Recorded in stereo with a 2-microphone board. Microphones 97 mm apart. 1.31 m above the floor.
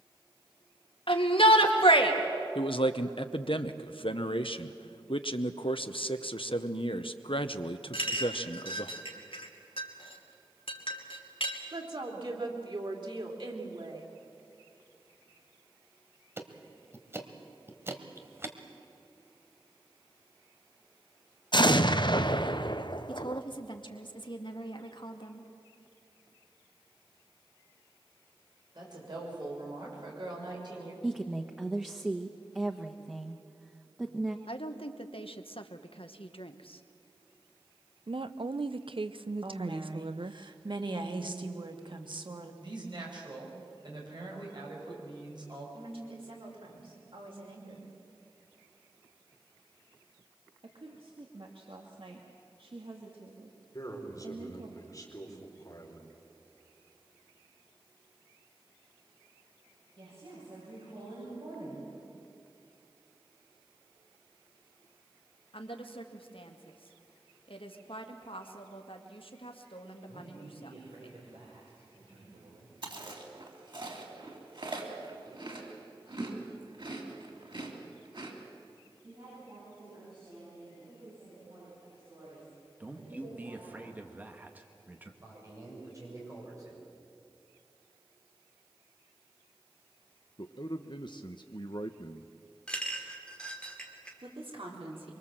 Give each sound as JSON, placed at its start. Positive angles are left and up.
{"t": 1.1, "sound": "a shout", "side_deg": 75, "distance_m": 2.5}
{"t": 2.5, "sound": "a man speaking", "side_deg": 70, "distance_m": 0.9}
{"t": 7.9, "sound": "a clink", "side_deg": 75, "distance_m": 2.5}
{"t": 11.7, "sound": "a woman speaking", "side_deg": -60, "distance_m": 3.0}
{"t": 16.4, "sound": "ticking", "side_deg": -25, "distance_m": 1.6}
{"t": 21.5, "sound": "an explosion", "side_deg": 55, "distance_m": 0.7}
{"t": 23.1, "sound": "a woman speaking", "side_deg": 60, "distance_m": 2.0}
{"t": 28.8, "sound": "a woman speaking", "side_deg": -50, "distance_m": 6.5}
{"t": 31.0, "sound": "a woman speaking", "side_deg": -10, "distance_m": 1.1}
{"t": 34.5, "sound": "a woman speaking", "side_deg": 75, "distance_m": 1.2}
{"t": 38.1, "sound": "a woman speaking", "side_deg": -70, "distance_m": 0.8}
{"t": 39.4, "sound": "a woman speaking", "side_deg": -60, "distance_m": 2.0}
{"t": 42.6, "sound": "a man speaking", "side_deg": -55, "distance_m": 6.0}
{"t": 45.7, "sound": "a woman speaking", "side_deg": -80, "distance_m": 5.5}
{"t": 50.6, "sound": "a woman speaking", "side_deg": -75, "distance_m": 2.0}
{"t": 53.7, "sound": "a man speaking", "side_deg": 35, "distance_m": 4.5}
{"t": 60.0, "sound": "a woman speaking", "side_deg": -85, "distance_m": 7.5}
{"t": 65.5, "sound": "a woman speaking", "side_deg": 75, "distance_m": 1.9}
{"t": 70.1, "sound": "a man speaking", "side_deg": -85, "distance_m": 5.0}
{"t": 72.8, "sound": "chewing", "side_deg": -60, "distance_m": 3.5}
{"t": 79.0, "sound": "a woman speaking", "side_deg": -55, "distance_m": 9.5}
{"t": 82.8, "sound": "a man speaking", "side_deg": -20, "distance_m": 1.4}
{"t": 85.2, "sound": "a man speaking", "side_deg": -35, "distance_m": 7.5}
{"t": 90.4, "sound": "a man speaking", "side_deg": 55, "distance_m": 0.8}
{"t": 92.7, "sound": "a clink", "side_deg": 10, "distance_m": 2.5}
{"t": 94.2, "sound": "a woman speaking", "side_deg": -80, "distance_m": 4.5}